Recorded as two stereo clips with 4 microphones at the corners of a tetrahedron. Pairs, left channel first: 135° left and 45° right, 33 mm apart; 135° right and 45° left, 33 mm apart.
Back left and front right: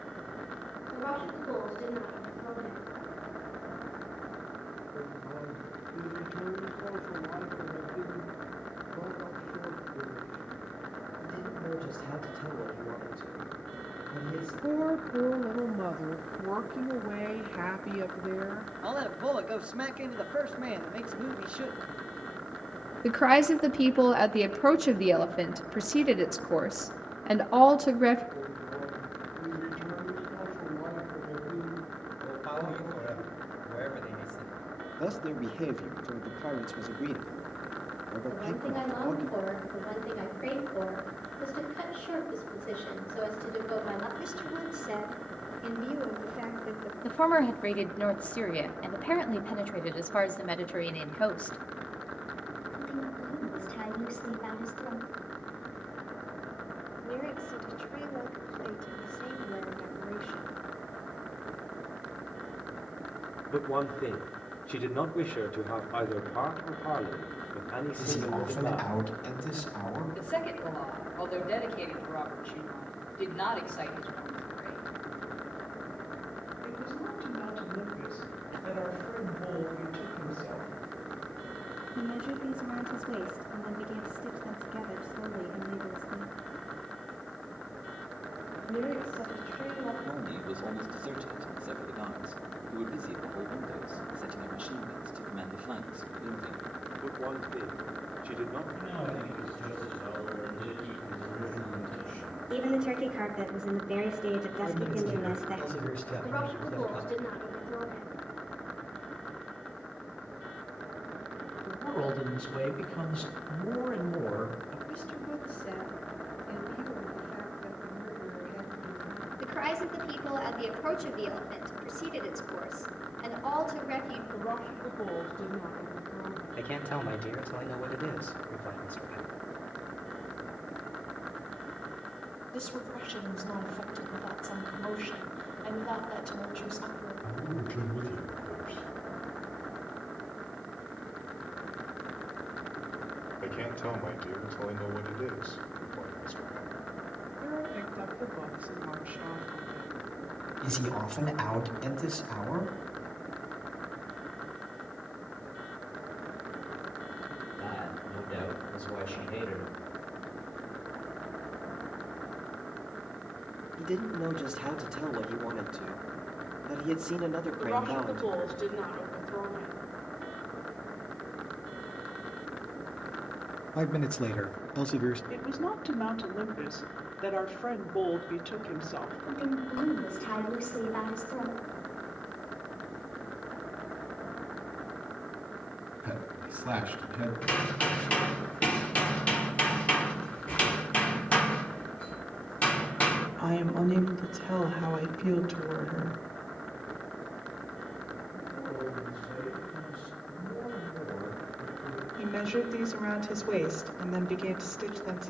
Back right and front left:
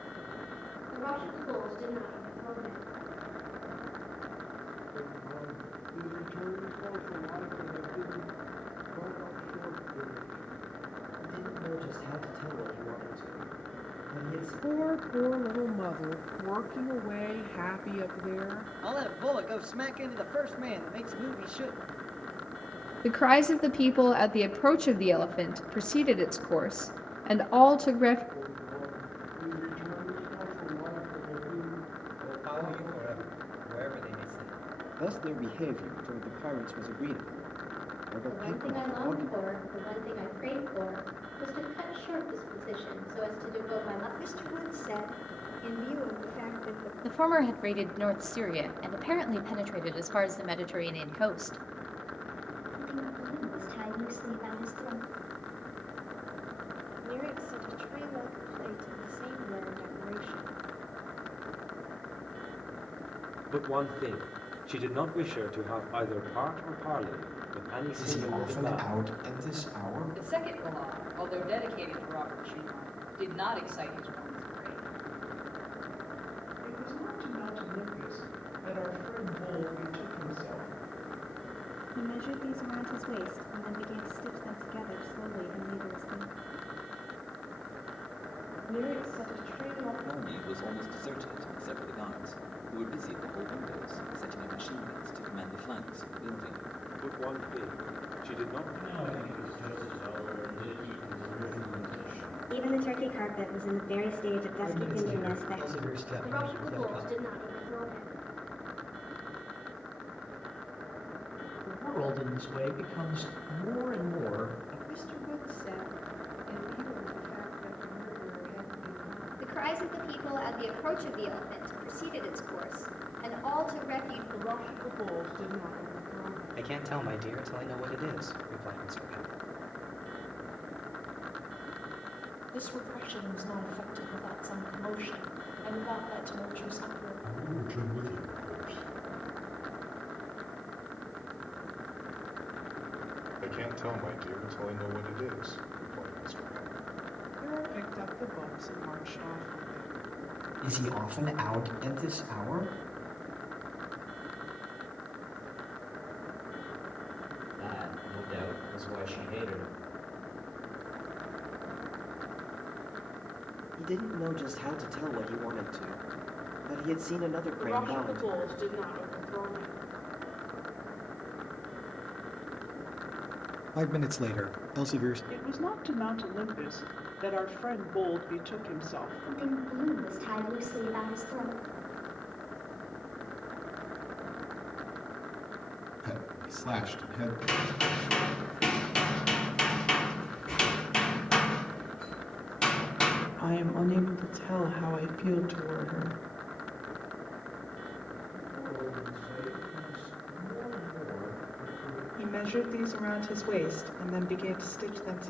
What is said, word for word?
The Russians closed, didn't they? Okay. Did it return to social life and it didn't run up short for it? Didn't know just how to tell what he wanted to. But his poor, poor little mother, working away, happy up there. I'll let a bullet go smack into the first man that makes a move he shouldn't. The cries of the people at the approach of the elephant preceded its course, and all took refuge. We'll follow you forever, wherever they may send. Thus their behavior toward the pirates was agreed upon. The one thing I longed for, the one thing I prayed for, was to cut short this position so as to devote my life. Mister Woods said, in view of the fact that the, the former had raided North Syria and apparently penetrated as far as the Mediterranean coast. Tied loosely about his throat. Near it sat a tray-like plate of the same rare decoration. But one thing, she did not wish her to have either part or parley with any single. Is he often out at this hour? The second Mullah, although dedicated to Robert Chudleigh, did not excite his warmth of praise. It was not to Mountain Olympus that our friend Bull betook himself. He measured these around his waist and then began to stitch them together slowly and laboriously. Near it sat a tray-like. Blarney was almost deserted, except for the guards, who were busy at the hall windows, setting up machine guns to command the flanks of the building. But one thing, she did not. No, I think it was just as well, or did keep his original intention. Even the turkey carpet was in the very stage of dusky dinginess that the Russian bulls did not overthrow him. The world in this way becomes more and more. Mister Woods said, in view of the fact that the murderer hadn't been found. The cries of the people at the approach of the elephant preceded its course, and all took refuge. The rush of the bulls did not overthrow him. I can't tell, my dear, until I know what it is, replied Mister Peck. This regression was not effected without some commotion, and without that tumultuous uproar. I will return with you, of course. I can't tell, my dear, until I know what it is, replied Mister Peck. Vera picked up the books and marched off with them. Is he often out at this hour? That, no doubt, was why she hated him. He didn't know just how to tell what he wanted to, but he had seen another crane bound. The rush of the bulls did not overthrow him. Five minutes later, Elsevier's. It was not to Mount Olympus that our friend Bold betook himself. Something blue was tied loosely about his throat. Pet, be slashed and head. I am unable to tell how I feel toward her. The world in this way becomes more and more afraid. He measured these around his waist and then began to stitch them together.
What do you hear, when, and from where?
0.9 s a woman speaking: 155° left, 9 m; by 2.8 s 160° left, 10 m
4.9 s a man speaking: 150° right, 2 m
11.2 s a man speaking: straight behind, 10 m
14.6 s a woman speaking: 95° right, 0.6 m
18.8 s a man speaking: 5° left, 0.8 m
23.0 s a woman speaking: 120° right, 0.5 m
28.3 s a man speaking: 170° right, 9 m
32.2 s a man speaking: 90° left, 3.5 m
35.0 s a man speaking: 40° left, 0.8 m
38.3 s a woman speaking: 170° left, 9 m
44.2 s a woman speaking: 105° right, 3 m
47.0 s a woman speaking: 155° left, 0.8 m
52.7 s a woman speaking: 90° left, 4.5 m
57.0 s a woman speaking: 85° left, 2.0 m
63.5 s a man speaking: 120° left, 1.3 m
68.0 s a man speaking: 120° left, 3.5 m
70.2 s a woman speaking: 105° left, 4.5 m
76.6 s a woman speaking: straight behind, 10 m
82.0 s a woman speaking: 105° right, 2.5 m
88.7 s a woman speaking: 155° left, 3.5 m
90.0 s a man speaking: 95° right, 2.5 m
97.0 s a man speaking: 70° right, 1.4 m
98.8 s a man speaking: 155° right, 8.5 m
102.5 s a woman speaking: 105° right, 1.7 m
104.6 s a man speaking: 110° left, 7 m
106.2 s a woman speaking: 130° left, 10 m
111.6 s a man speaking: 165° right, 5.5 m
114.9 s a woman speaking: 175° right, 6.5 m
119.4 s a woman speaking: 140° right, 4.5 m
124.3 s a woman speaking: 115° left, 2 m
126.6 s a man speaking: 135° left, 1.7 m
132.5 s a woman speaking: 155° right, 5 m
137.2 s a man speaking: 105° left, 9.5 m
143.4 s a man speaking: 110° left, 2 m
147.4 s a woman speaking: 40° right, 1.5 m
150.6 s a man speaking: 80° left, 3 m
157.6 s a man speaking: 125° left, 7 m
163.8 s a man speaking: 5° left, 1.1 m
167.6 s a woman speaking: 155° right, 3 m
173.8 s a man speaking: 140° left, 0.7 m
175.3 s a woman speaking: 165° right, 1.5 m
179.2 s a woman speaking: 105° left, 6.5 m
186.0 s a man speaking: 55° right, 2 m
187.4 s hammering: 170° left, 1.6 m
193.4 s a woman speaking: 130° right, 3 m
198.3 s a man speaking: 170° left, 7 m
202.2 s a woman speaking: 120° right, 2.5 m